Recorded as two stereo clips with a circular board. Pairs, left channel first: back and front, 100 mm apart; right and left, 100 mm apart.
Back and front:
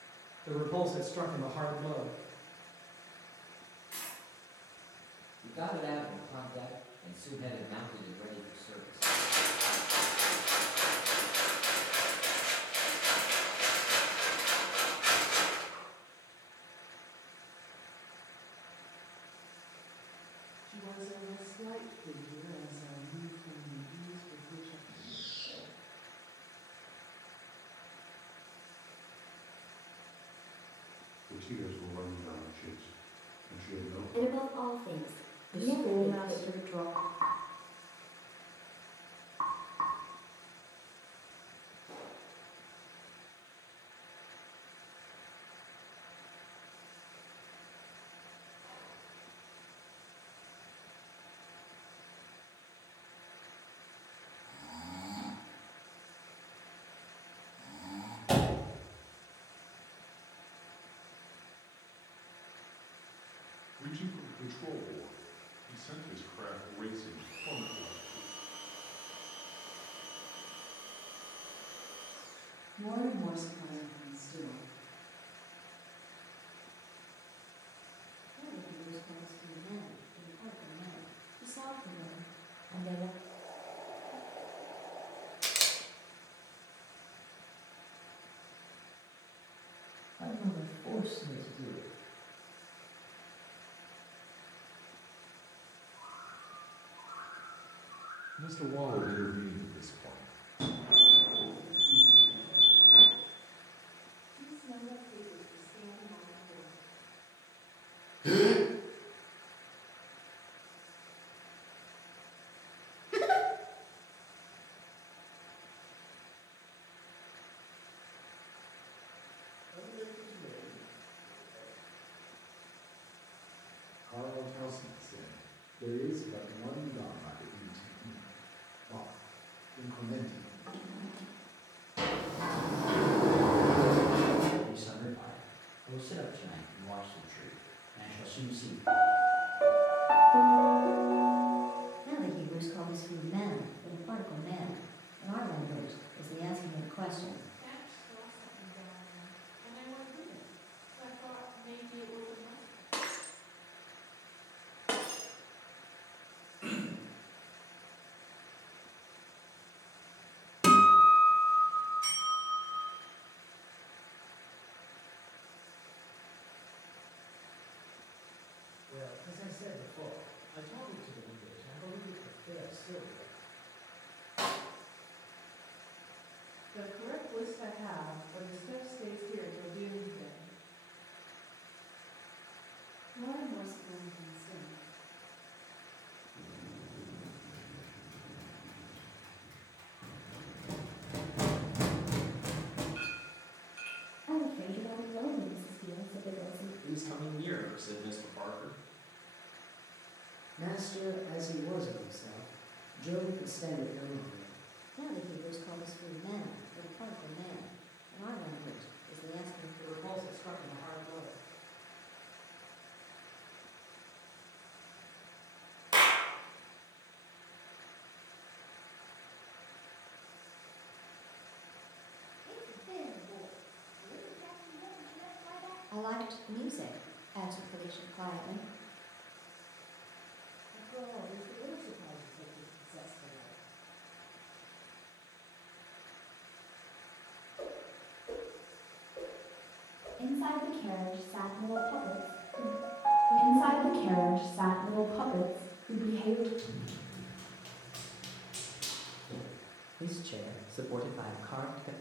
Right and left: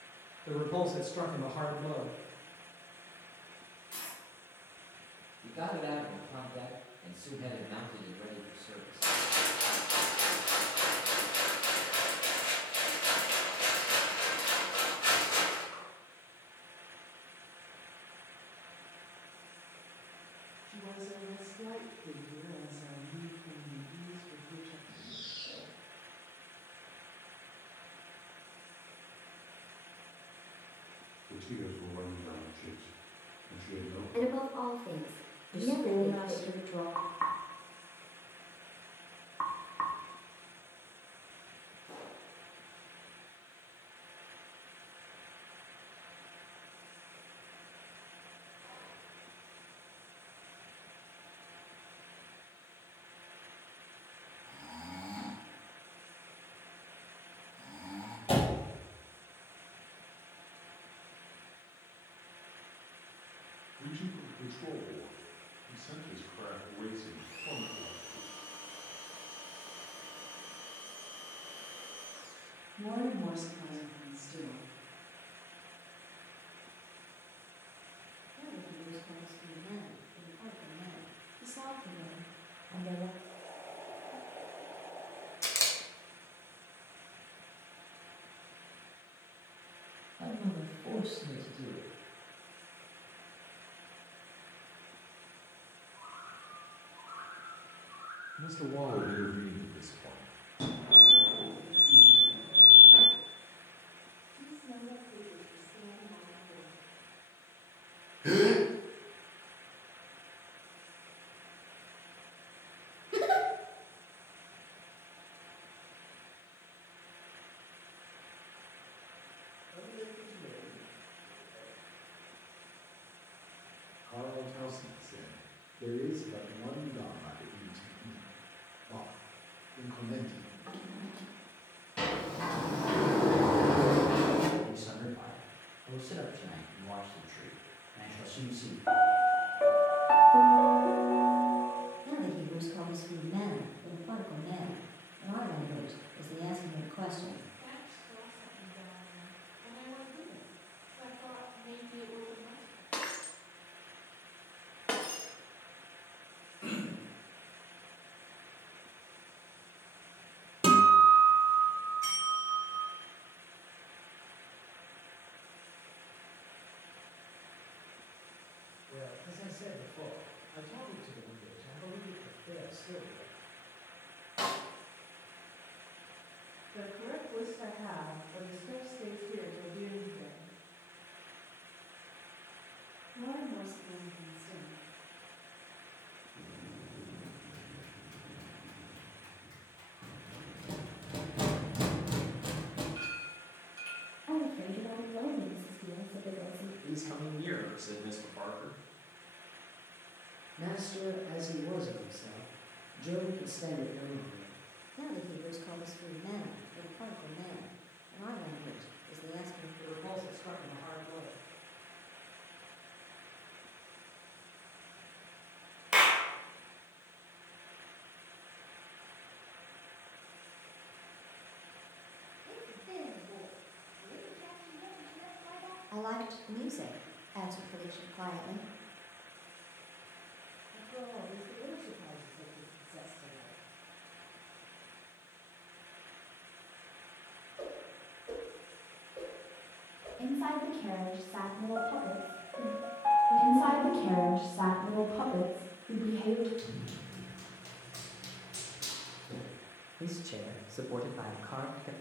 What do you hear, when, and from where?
0.5 s a man speaking: 55° right, 1.2 m
3.9 s a dropped coin: 110° right, 1.5 m
5.4 s a man speaking: 45° left, 1.5 m
9.0 s a rattle: 100° right, 1.8 m
15.7 s a splash: 15° right, 1.8 m
20.7 s a woman speaking: 30° left, 1.2 m
24.9 s a squeak: 125° right, 1.1 m
31.3 s a man speaking: 75° right, 1.5 m
34.1 s a woman speaking: 165° right, 1.0 m
35.5 s a woman speaking: 75° right, 0.7 m
37.0 s knocking: 5° right, 0.6 m
41.8 s a pop: 145° right, 1.7 m
48.6 s whispering: straight ahead, 1.9 m
54.5 s snoring: 15° right, 0.5 m
58.3 s a door slam: 95° right, 1.1 m
63.8 s a man speaking: 90° right, 1.2 m
67.2 s a blender: 50° right, 0.6 m
72.8 s a woman speaking: straight ahead, 1.8 m
78.4 s a woman speaking: 15° left, 1.0 m
81.4 s a woman speaking: 35° left, 0.6 m
83.2 s boiling: 80° right, 1.3 m
85.4 s a camera shutter: 90° right, 0.6 m
90.2 s a man speaking: 120° left, 1.5 m
96.0 s a bird: 10° left, 1.3 m
98.4 s a man speaking: 40° right, 0.6 m
100.6 s a fire alarm: 55° right, 1.7 m
104.3 s a woman speaking: 110° right, 1.8 m
108.2 s a gasp: 155° left, 1.0 m
113.1 s a giggle: 100° left, 0.6 m
119.7 s a man speaking: 40° right, 0.9 m
124.0 s a man speaking: 15° right, 2 m
130.5 s a drawer: 35° left, 0.6 m
132.0 s a sliding door: 20° right, 1.6 m
134.6 s a man speaking: 35° left, 1.4 m
138.9 s a piano: 25° right, 0.8 m
142.1 s a woman speaking: 75° left, 1.2 m
147.6 s a woman speaking: 40° left, 1.5 m
152.9 s breaking glass: 145° right, 0.7 m
156.6 s throat clearing: 85° right, 1.8 m
160.6 s a guitar: 90° left, 0.6 m
162.0 s a bell: 35° left, 1.9 m
168.9 s a man speaking: 35° right, 1.9 m
174.4 s a snare drum: 55° left, 1.5 m
176.7 s a woman speaking: 35° left, 0.9 m
183.2 s a woman speaking: 140° right, 1.0 m
186.3 s a bell: 45° right, 2 m
190.0 s a rattle: 60° left, 0.7 m
192.9 s a clink: 60° left, 0.8 m
194.3 s a woman speaking: 165° right, 1.1 m
196.8 s a man speaking: 30° left, 0.8 m
200.6 s a man speaking: 50° left, 1.2 m
205.0 s a woman speaking: 140° right, 0.6 m
209.8 s a man speaking: 115° right, 1.6 m
215.9 s a clap: 15° left, 0.7 m
222.4 s a woman speaking: 45° left, 1.3 m
225.9 s a woman speaking: 35° left, 0.7 m
230.7 s a woman speaking: 30° left, 0.7 m
237.6 s a whoosh: 125° left, 1.4 m
240.2 s a woman speaking: 15° left, 1.2 m
241.8 s a piano: 135° left, 0.7 m
243.4 s a woman speaking: 105° right, 2.0 m
246.6 s running footsteps: 30° left, 1.8 m; by 249.5 s 115° left, 1.7 m
250.0 s a man speaking: 35° left, 0.7 m